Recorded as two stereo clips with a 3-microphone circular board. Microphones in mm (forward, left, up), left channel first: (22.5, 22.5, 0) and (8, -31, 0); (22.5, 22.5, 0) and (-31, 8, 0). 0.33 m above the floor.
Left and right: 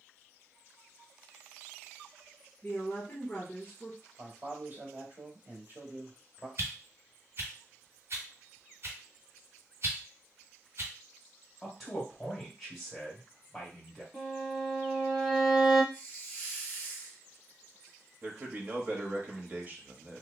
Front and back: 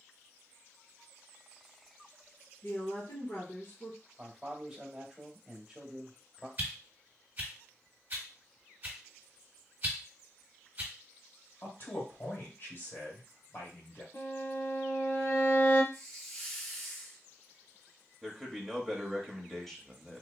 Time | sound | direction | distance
2.6 | a woman speaking | 25° left | 2.0 m
4.2 | a man speaking | 100° right | 1.6 m
6.6 | a whoosh | 120° right | 1.4 m
11.6 | a man speaking | 10° right | 2.5 m
14.1 | a violin | 15° right | 1.6 m
15.9 | a hiss | 20° left | 1.9 m
18.2 | a man speaking | 70° right | 1.0 m